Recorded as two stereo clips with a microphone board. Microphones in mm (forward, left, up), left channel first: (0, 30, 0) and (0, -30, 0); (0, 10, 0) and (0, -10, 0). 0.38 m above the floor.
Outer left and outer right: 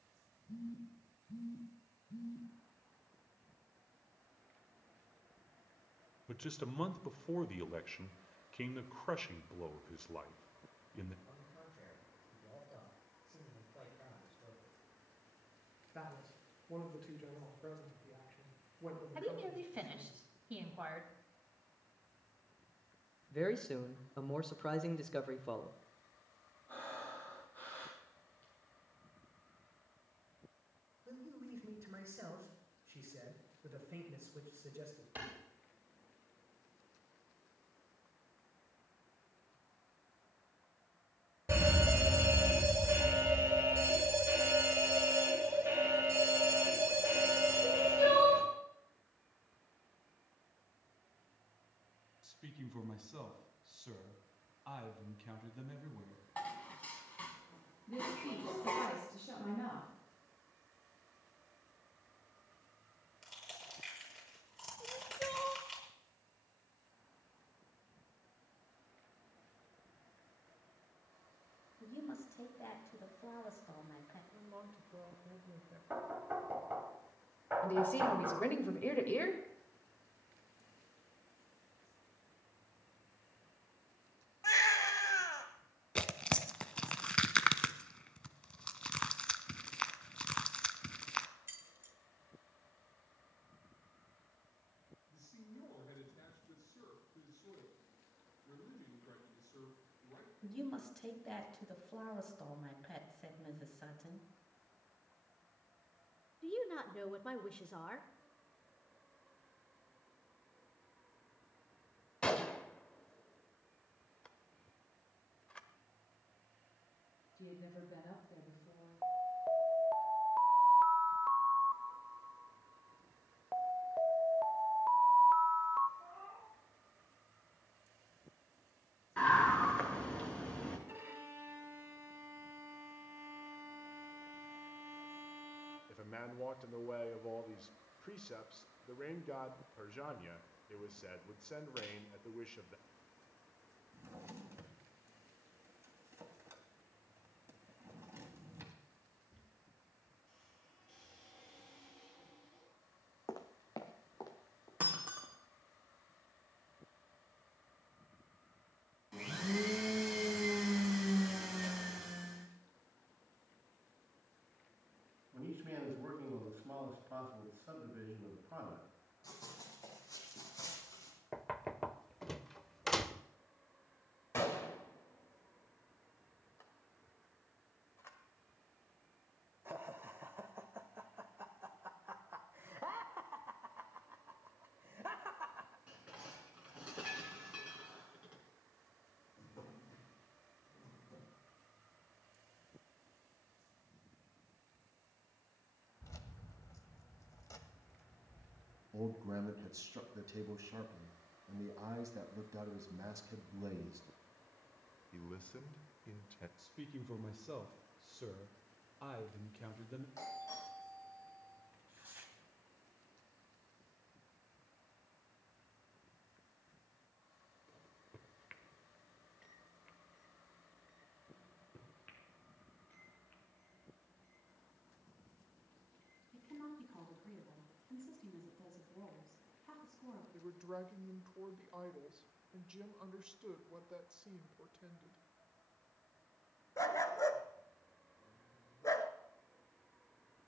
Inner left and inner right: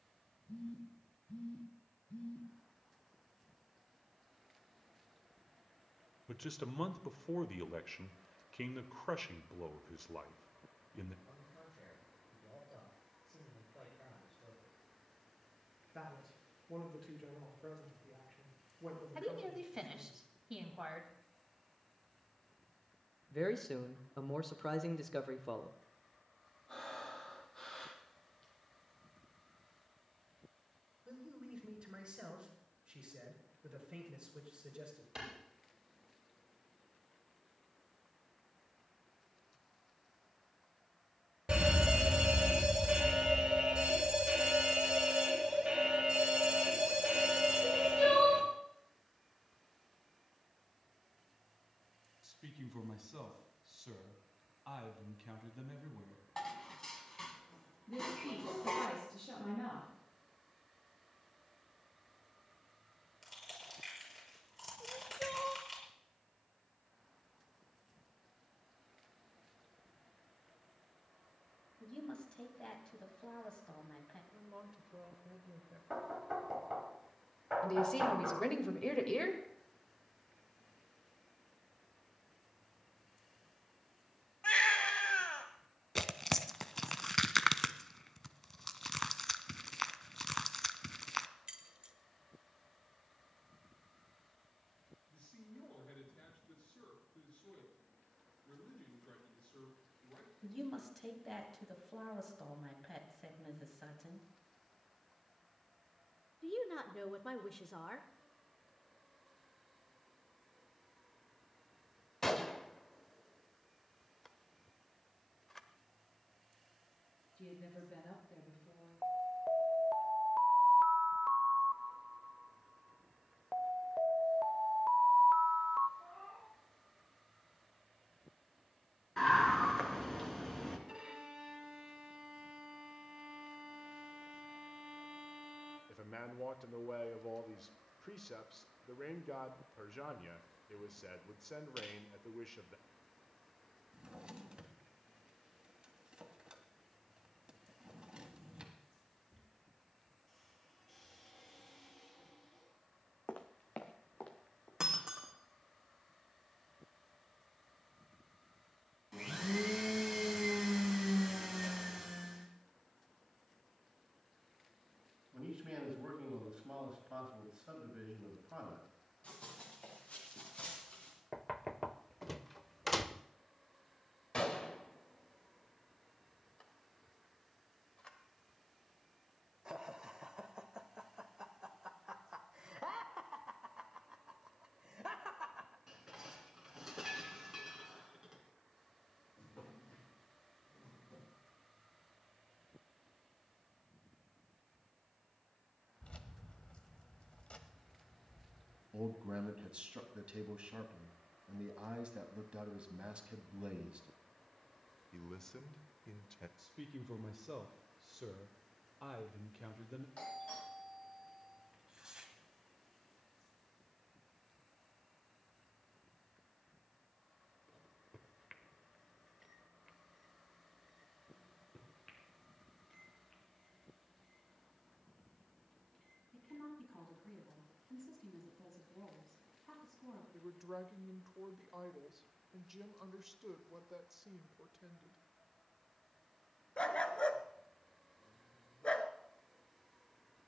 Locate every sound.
0.5 s a phone buzzing: 75° left (ahead or behind), 3 m
6.3 s a man speaking: 10° left (ahead or behind), 0.9 m
11.2 s a man speaking: 10° left (ahead or behind), 6.5 m
15.9 s a man speaking: 5° left (ahead or behind), 6 m
19.1 s a woman speaking: 25° right (ahead or behind), 2.5 m
23.3 s a man speaking: 10° left (ahead or behind), 0.8 m
26.7 s breathing: 30° left (ahead or behind), 3.5 m
31.1 s a man speaking: 40° right (ahead or behind), 5 m
35.1 s a clap: 25° right (ahead or behind), 10 m
41.5 s a fire alarm: 45° right (ahead or behind), 3 m
47.6 s crying: 60° left (ahead or behind), 8 m
52.2 s a man speaking: 10° right (ahead or behind), 2.5 m
56.4 s dishes clattering: 25° left (ahead or behind), 1.9 m
57.9 s a woman speaking: 15° left (ahead or behind), 7 m
63.2 s crushing: 10° left (ahead or behind), 6 m
64.8 s crying: 15° left (ahead or behind), 1.5 m
71.8 s a woman speaking: 45° left (ahead or behind), 3 m
74.3 s a woman speaking: 30° right (ahead or behind), 1.4 m
75.9 s knocking: 30° right (ahead or behind), 1.6 m
77.6 s a woman speaking: 30° left (ahead or behind), 2.0 m
84.4 s a baby crying: 65° left (ahead or behind), 1.5 m
86.0 s tearing paper: 15° left (ahead or behind), 0.7 m
91.5 s keys jangling: 40° right (ahead or behind), 1.1 m
95.1 s a man speaking: 70° left (ahead or behind), 7 m
100.4 s a woman speaking: 5° left (ahead or behind), 3 m
106.4 s a woman speaking: 15° left (ahead or behind), 0.8 m
112.2 s a gunshot: 15° left (ahead or behind), 0.9 m
117.4 s a woman speaking: 80° left, 7 m
119.0 s an alarm: 15° right (ahead or behind), 0.9 m
126.0 s a cat meowing: 25° left (ahead or behind), 7.5 m
129.2 s a scream: 20° left (ahead or behind), 4 m
130.9 s a violin: 40° right (ahead or behind), 2 m
135.9 s a man speaking: 10° left (ahead or behind), 0.9 m
141.8 s a camera shutter: 40° left (ahead or behind), 6 m
143.9 s a drawer: 45° right (ahead or behind), 1.8 m
149.3 s a squeak: 15° left (ahead or behind), 5 m
153.3 s footsteps: 70° left (ahead or behind), 1.0 m; by 154.7 s 75° left (ahead or behind), 2.5 m
154.8 s breaking glass: 25° right (ahead or behind), 3 m
159.1 s a blender: 5° right (ahead or behind), 3 m
165.3 s a man speaking: 35° right (ahead or behind), 6.5 m
169.2 s running footsteps: 80° left, 6.5 m; by 171.1 s 60° left (ahead or behind), 6 m
171.3 s knocking: 5° left (ahead or behind), 0.6 m
174.3 s a gunshot: 45° left (ahead or behind), 1.8 m
179.7 s laughter: 35° right (ahead or behind), 1.3 m
185.9 s dishes clattering: 20° right (ahead or behind), 3.5 m
189.4 s a drawer: 70° left (ahead or behind), 5.5 m
196.0 s keys jangling: 60° left (ahead or behind), 1.2 m
198.9 s a man speaking: 60° right (ahead or behind), 2 m
205.1 s a man speaking: 20° left (ahead or behind), 0.9 m
206.6 s a man speaking: centre (ahead or behind), 1.1 m
210.2 s a doorbell: 60° left (ahead or behind), 6.5 m
211.7 s tearing paper: 35° right (ahead or behind), 2 m
217.7 s a microwave: 10° right (ahead or behind), 1.1 m
221.3 s a microwave: 30° left (ahead or behind), 3 m
226.3 s a woman speaking: 10° left (ahead or behind), 8 m
230.3 s a woman speaking: 15° right (ahead or behind), 1.1 m
236.8 s a dog barking: 60° left (ahead or behind), 1.1 m